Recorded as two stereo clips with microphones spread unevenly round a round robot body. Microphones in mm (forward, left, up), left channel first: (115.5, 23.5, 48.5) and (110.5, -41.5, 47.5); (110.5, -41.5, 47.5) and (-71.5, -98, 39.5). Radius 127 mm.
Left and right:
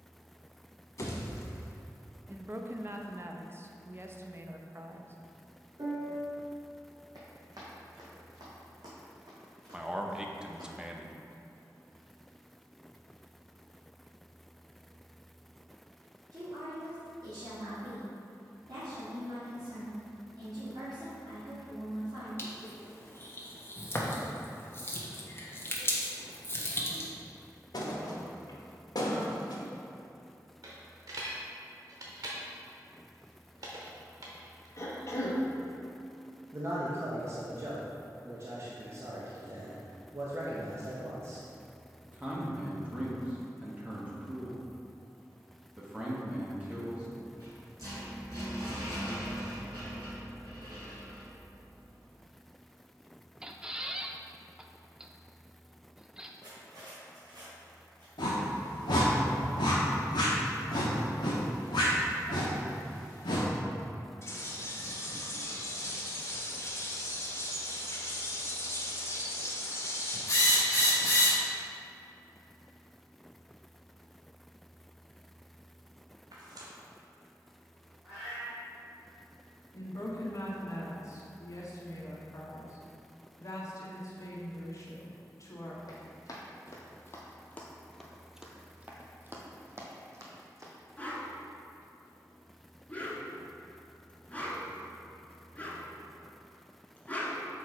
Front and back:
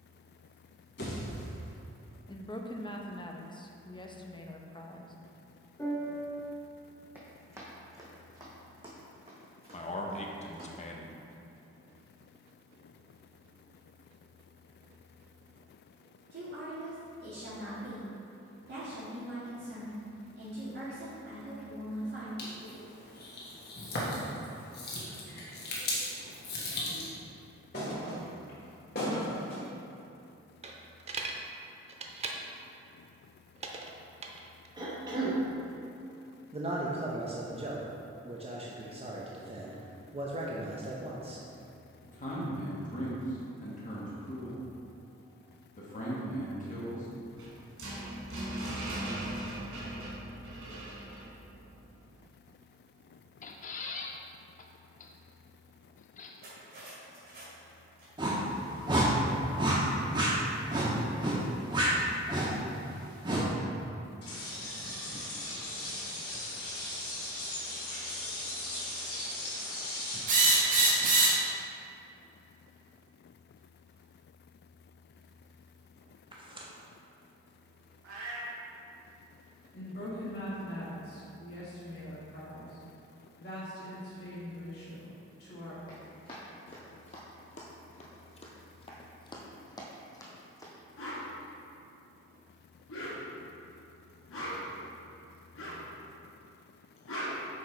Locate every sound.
1.0 s a pop: 60° left, 1.2 m
2.3 s a woman speaking: 50° right, 0.9 m
5.8 s a piano: 60° right, 1.4 m
7.2 s running footsteps: 80° right, 2.5 m; by 10.7 s 110° right, 3.5 m
9.7 s a man speaking: 20° right, 0.9 m
16.3 s a woman speaking: 140° right, 2.5 m
22.4 s crushing: 40° left, 1.5 m
27.7 s a thud: 70° left, 1.2 m
30.6 s a dropped coin: 115° right, 0.6 m
34.8 s a cough: 130° left, 1.1 m
36.5 s a man speaking: 115° right, 0.8 m
42.0 s a man speaking: 25° right, 1.7 m
47.2 s a rattle: 165° right, 1.8 m
53.4 s a squeak: 15° right, 0.5 m
56.4 s cutlery clinking: 125° right, 2.5 m
58.2 s a whoosh: 125° left, 0.7 m
64.2 s a bird: 40° left, 1.5 m
70.3 s a drill: 140° left, 0.9 m
76.3 s tearing paper: 100° right, 1.2 m
78.0 s a cat meowing: 175° right, 1.3 m
79.7 s a woman speaking: 55° left, 1.8 m
85.9 s running footsteps: 85° left, 1.6 m; by 90.7 s 55° right, 2 m
91.0 s a whoosh: 20° left, 1.9 m